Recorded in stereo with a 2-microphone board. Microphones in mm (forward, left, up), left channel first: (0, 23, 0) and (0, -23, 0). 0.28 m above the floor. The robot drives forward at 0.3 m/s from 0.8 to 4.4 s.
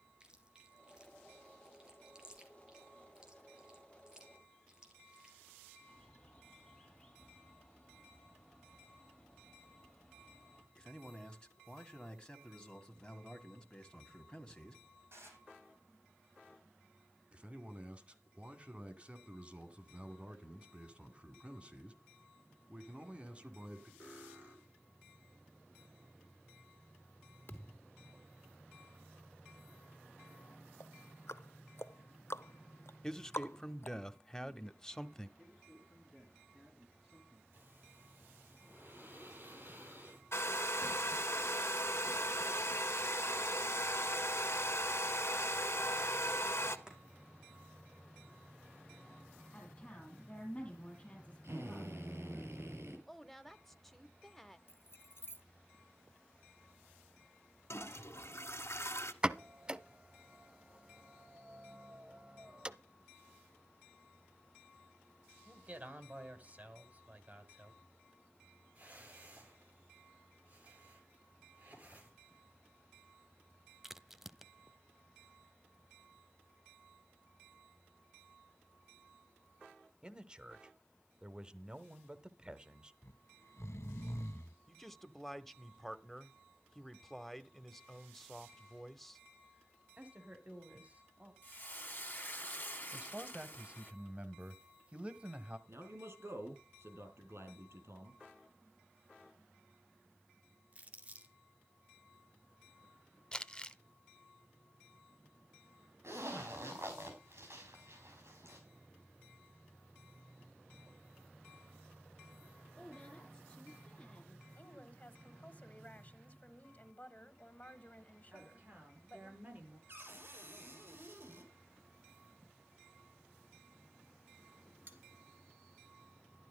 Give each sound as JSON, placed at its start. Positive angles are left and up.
{"t": 0.2, "sound": "chewing", "side_deg": -15, "distance_m": 3.0}
{"t": 5.8, "sound": "a bird", "side_deg": 15, "distance_m": 5.5}
{"t": 10.8, "sound": "a man speaking", "side_deg": 20, "distance_m": 2.5}
{"t": 15.1, "sound": "dishes clattering", "side_deg": -55, "distance_m": 9.5}
{"t": 17.3, "sound": "a man speaking", "side_deg": -20, "distance_m": 2.5}
{"t": 24.0, "sound": "cutlery clinking", "side_deg": -40, "distance_m": 9.0}
{"t": 27.5, "sound": "a thud", "side_deg": 45, "distance_m": 3.0}
{"t": 30.8, "sound": "ticking", "side_deg": 65, "distance_m": 0.5}
{"t": 33.0, "sound": "a man speaking", "side_deg": 15, "distance_m": 1.0}
{"t": 35.4, "sound": "a man speaking", "side_deg": -5, "distance_m": 5.0}
{"t": 37.5, "sound": "breathing", "side_deg": -40, "distance_m": 6.5}
{"t": 40.3, "sound": "a hair dryer", "side_deg": 70, "distance_m": 1.5}
{"t": 46.9, "sound": "chopping", "side_deg": -10, "distance_m": 5.0}
{"t": 49.5, "sound": "a woman speaking", "side_deg": 30, "distance_m": 7.5}
{"t": 51.4, "sound": "a drill", "side_deg": -60, "distance_m": 6.0}
{"t": 53.1, "sound": "a woman speaking", "side_deg": 10, "distance_m": 1.0}
{"t": 54.7, "sound": "keys jangling", "side_deg": 55, "distance_m": 1.7}
{"t": 57.7, "sound": "a toilet flushing", "side_deg": 75, "distance_m": 1.7}
{"t": 59.2, "sound": "a pop", "side_deg": -20, "distance_m": 0.6}
{"t": 65.5, "sound": "a man speaking", "side_deg": -30, "distance_m": 2.0}
{"t": 68.8, "sound": "a whoosh", "side_deg": -30, "distance_m": 6.0}
{"t": 73.8, "sound": "a crack", "side_deg": -5, "distance_m": 0.5}
{"t": 80.0, "sound": "a man speaking", "side_deg": -15, "distance_m": 1.1}
{"t": 83.0, "sound": "snoring", "side_deg": 75, "distance_m": 0.5}
{"t": 84.7, "sound": "a man speaking", "side_deg": 10, "distance_m": 0.9}
{"t": 90.0, "sound": "a woman speaking", "side_deg": -30, "distance_m": 1.9}
{"t": 91.4, "sound": "frying", "side_deg": 40, "distance_m": 1.7}
{"t": 92.9, "sound": "a man speaking", "side_deg": -25, "distance_m": 1.1}
{"t": 95.7, "sound": "a man speaking", "side_deg": -65, "distance_m": 4.0}
{"t": 100.7, "sound": "crumpling", "side_deg": -25, "distance_m": 2.5}
{"t": 103.3, "sound": "crumpling", "side_deg": 20, "distance_m": 0.7}
{"t": 106.0, "sound": "a zipper", "side_deg": -60, "distance_m": 6.0}
{"t": 112.8, "sound": "a woman speaking", "side_deg": 30, "distance_m": 8.0}
{"t": 114.6, "sound": "a woman speaking", "side_deg": 40, "distance_m": 1.5}
{"t": 118.3, "sound": "a woman speaking", "side_deg": -30, "distance_m": 5.5}
{"t": 119.9, "sound": "a cupboard door", "side_deg": -50, "distance_m": 4.0}
{"t": 124.9, "sound": "a bell", "side_deg": -40, "distance_m": 2.5}